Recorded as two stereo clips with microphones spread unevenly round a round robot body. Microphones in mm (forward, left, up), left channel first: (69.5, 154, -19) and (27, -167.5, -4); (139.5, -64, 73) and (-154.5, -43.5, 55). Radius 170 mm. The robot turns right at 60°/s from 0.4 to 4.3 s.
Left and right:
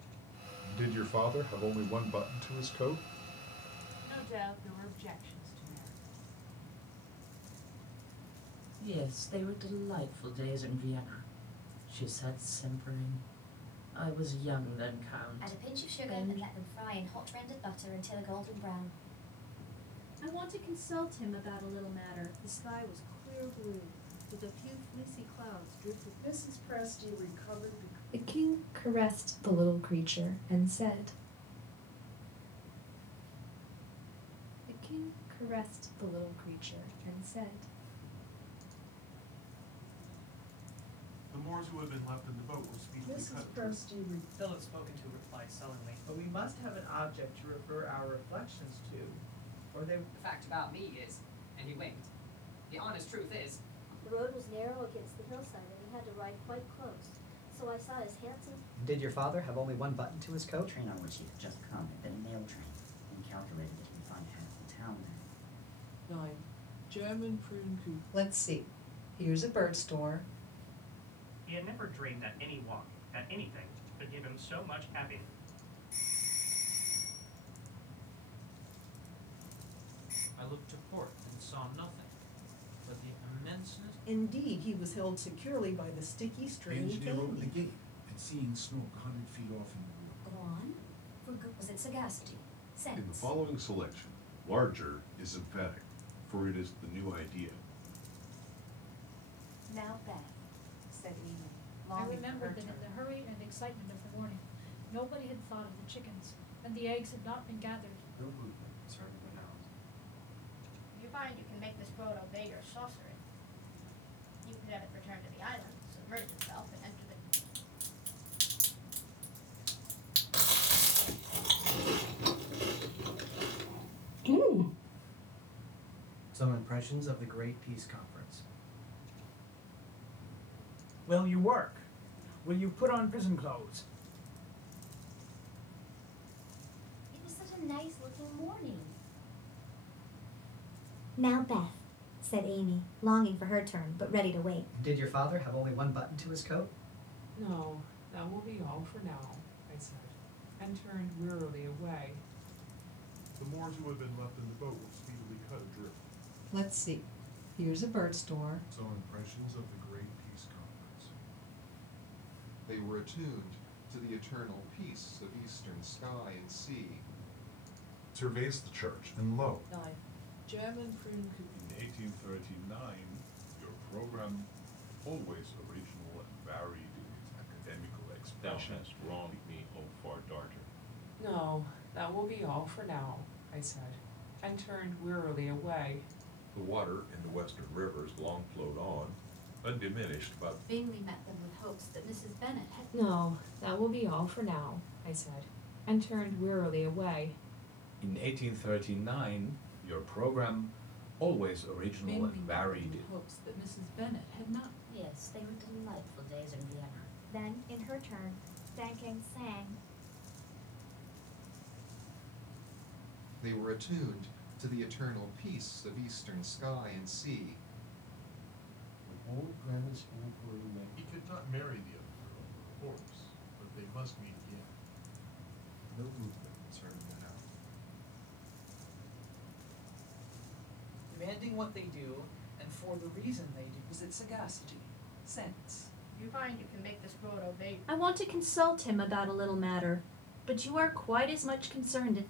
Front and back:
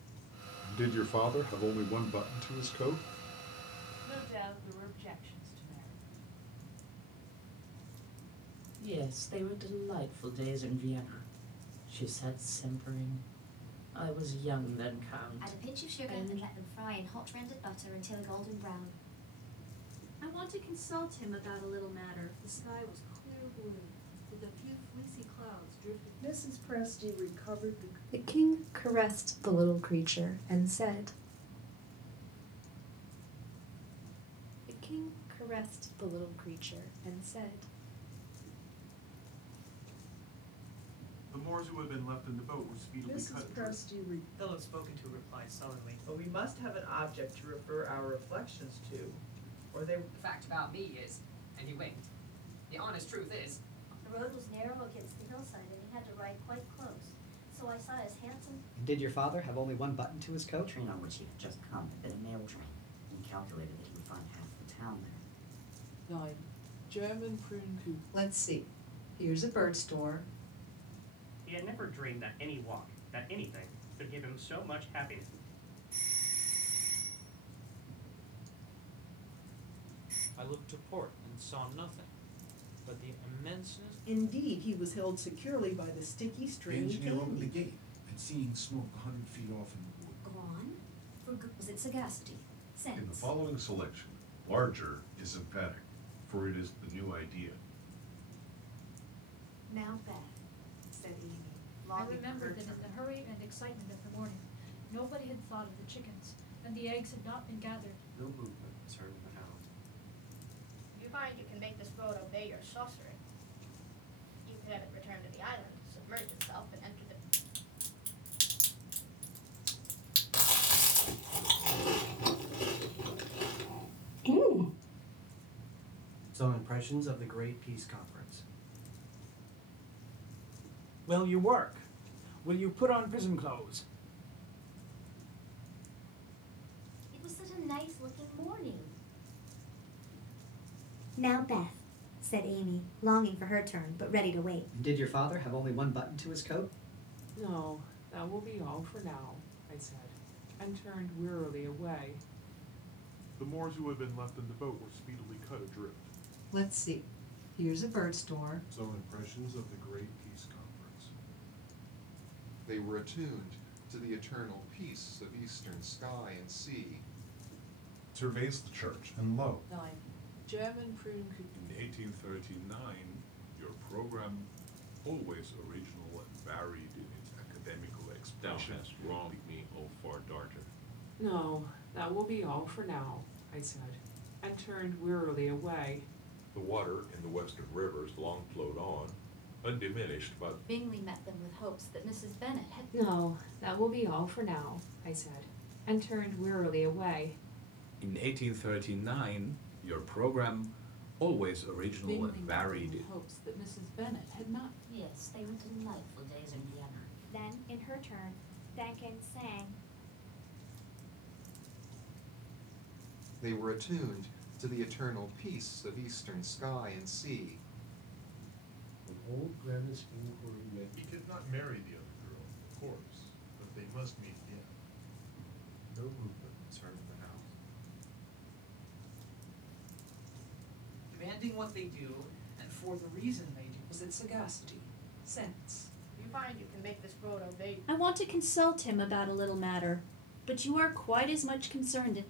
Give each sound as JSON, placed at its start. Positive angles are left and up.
{"t": 0.6, "sound": "a man speaking", "azimuth_deg": -95, "distance_m": 0.8}
{"t": 4.0, "sound": "a woman speaking", "azimuth_deg": 100, "distance_m": 1.8}
{"t": 8.8, "sound": "a woman speaking", "azimuth_deg": 135, "distance_m": 2.0}
{"t": 15.4, "sound": "a woman speaking", "azimuth_deg": 10, "distance_m": 1.6}
{"t": 20.2, "sound": "a woman speaking", "azimuth_deg": -165, "distance_m": 2.5}
{"t": 22.4, "sound": "a woman speaking", "azimuth_deg": 105, "distance_m": 1.8}
{"t": 26.2, "sound": "a woman speaking", "azimuth_deg": 100, "distance_m": 1.3}
{"t": 28.1, "sound": "a woman speaking", "azimuth_deg": -135, "distance_m": 1.0}
{"t": 34.7, "sound": "a woman speaking", "azimuth_deg": -140, "distance_m": 1.2}
{"t": 41.3, "sound": "a man speaking", "azimuth_deg": 170, "distance_m": 3.0}
{"t": 43.1, "sound": "a woman speaking", "azimuth_deg": -30, "distance_m": 1.0}
{"t": 44.4, "sound": "a man speaking", "azimuth_deg": 175, "distance_m": 1.7}
{"t": 46.1, "sound": "a woman speaking", "azimuth_deg": -170, "distance_m": 2.5}
{"t": 50.1, "sound": "a man speaking", "azimuth_deg": 150, "distance_m": 3.0}
{"t": 54.0, "sound": "a woman speaking", "azimuth_deg": 160, "distance_m": 2.5}
{"t": 58.8, "sound": "a man speaking", "azimuth_deg": -25, "distance_m": 0.8}
{"t": 60.6, "sound": "a man speaking", "azimuth_deg": 140, "distance_m": 2.0}
{"t": 66.1, "sound": "a woman speaking", "azimuth_deg": 50, "distance_m": 0.8}
{"t": 68.1, "sound": "a woman speaking", "azimuth_deg": 25, "distance_m": 1.5}
{"t": 71.5, "sound": "a man speaking", "azimuth_deg": -100, "distance_m": 2.0}
{"t": 75.9, "sound": "a doorbell", "azimuth_deg": 120, "distance_m": 2.0}
{"t": 80.4, "sound": "a man speaking", "azimuth_deg": -135, "distance_m": 1.1}
{"t": 84.1, "sound": "a woman speaking", "azimuth_deg": 45, "distance_m": 1.2}
{"t": 86.7, "sound": "a man speaking", "azimuth_deg": -145, "distance_m": 2.0}
{"t": 90.2, "sound": "a woman speaking", "azimuth_deg": 150, "distance_m": 2.5}
{"t": 91.6, "sound": "a woman speaking", "azimuth_deg": 135, "distance_m": 2.0}
{"t": 93.0, "sound": "a man speaking", "azimuth_deg": 170, "distance_m": 2.0}
{"t": 99.7, "sound": "a woman speaking", "azimuth_deg": 170, "distance_m": 2.5}
{"t": 102.0, "sound": "a woman speaking", "azimuth_deg": 40, "distance_m": 1.1}
{"t": 108.1, "sound": "a man speaking", "azimuth_deg": 145, "distance_m": 2.5}
{"t": 110.9, "sound": "a woman speaking", "azimuth_deg": 175, "distance_m": 2.0}
{"t": 116.2, "sound": "a crack", "azimuth_deg": -135, "distance_m": 1.9}
{"t": 120.3, "sound": "chewing", "azimuth_deg": -55, "distance_m": 1.6}
{"t": 126.3, "sound": "a man speaking", "azimuth_deg": -115, "distance_m": 1.3}
{"t": 131.1, "sound": "a woman speaking", "azimuth_deg": 150, "distance_m": 0.8}
{"t": 137.1, "sound": "a woman speaking", "azimuth_deg": 145, "distance_m": 2.0}
{"t": 141.2, "sound": "a woman speaking", "azimuth_deg": 30, "distance_m": 0.9}
{"t": 144.7, "sound": "a man speaking", "azimuth_deg": -70, "distance_m": 1.9}
{"t": 147.4, "sound": "a woman speaking", "azimuth_deg": -90, "distance_m": 1.0}
{"t": 153.4, "sound": "a man speaking", "azimuth_deg": -90, "distance_m": 0.8}
{"t": 156.5, "sound": "a woman speaking", "azimuth_deg": -30, "distance_m": 1.4}
{"t": 158.7, "sound": "a man speaking", "azimuth_deg": -65, "distance_m": 2.0}
{"t": 162.7, "sound": "a man speaking", "azimuth_deg": 140, "distance_m": 1.1}
{"t": 168.2, "sound": "a man speaking", "azimuth_deg": 115, "distance_m": 1.9}
{"t": 169.7, "sound": "a woman speaking", "azimuth_deg": 125, "distance_m": 1.3}
{"t": 171.5, "sound": "a man speaking", "azimuth_deg": 175, "distance_m": 1.2}
{"t": 178.4, "sound": "a man speaking", "azimuth_deg": 170, "distance_m": 1.1}
{"t": 181.2, "sound": "a woman speaking", "azimuth_deg": 80, "distance_m": 1.6}
{"t": 186.6, "sound": "a man speaking", "azimuth_deg": -60, "distance_m": 1.4}
{"t": 190.7, "sound": "a woman speaking", "azimuth_deg": -100, "distance_m": 1.6}
{"t": 192.9, "sound": "a woman speaking", "azimuth_deg": 35, "distance_m": 0.9}
{"t": 198.0, "sound": "a man speaking", "azimuth_deg": 175, "distance_m": 1.1}
{"t": 202.0, "sound": "a woman speaking", "azimuth_deg": 65, "distance_m": 0.9}
{"t": 204.9, "sound": "a woman speaking", "azimuth_deg": 180, "distance_m": 3.0}
{"t": 207.3, "sound": "a woman speaking", "azimuth_deg": -15, "distance_m": 0.8}
{"t": 213.4, "sound": "a man speaking", "azimuth_deg": -115, "distance_m": 1.3}
{"t": 219.1, "sound": "a man speaking", "azimuth_deg": 150, "distance_m": 2.0}
{"t": 221.0, "sound": "a man speaking", "azimuth_deg": 155, "distance_m": 2.5}
{"t": 225.9, "sound": "a man speaking", "azimuth_deg": -150, "distance_m": 2.0}
{"t": 231.1, "sound": "a man speaking", "azimuth_deg": 180, "distance_m": 3.0}
{"t": 233.9, "sound": "a woman speaking", "azimuth_deg": 175, "distance_m": 2.5}
{"t": 236.1, "sound": "a woman speaking", "azimuth_deg": 100, "distance_m": 1.6}
{"t": 237.9, "sound": "a woman speaking", "azimuth_deg": -10, "distance_m": 0.8}